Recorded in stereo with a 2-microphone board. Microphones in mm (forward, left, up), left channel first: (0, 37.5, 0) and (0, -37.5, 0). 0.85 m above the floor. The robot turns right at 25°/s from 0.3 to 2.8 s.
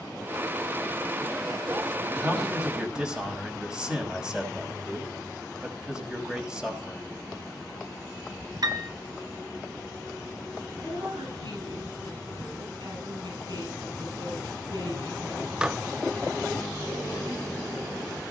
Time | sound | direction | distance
2.0 | a man speaking | 30° right (ahead or behind) | 6 m
8.6 | a piano | 55° right (ahead or behind) | 1.5 m
10.8 | a woman speaking | 80° right | 8.5 m
15.6 | dishes clattering | 10° right (ahead or behind) | 0.7 m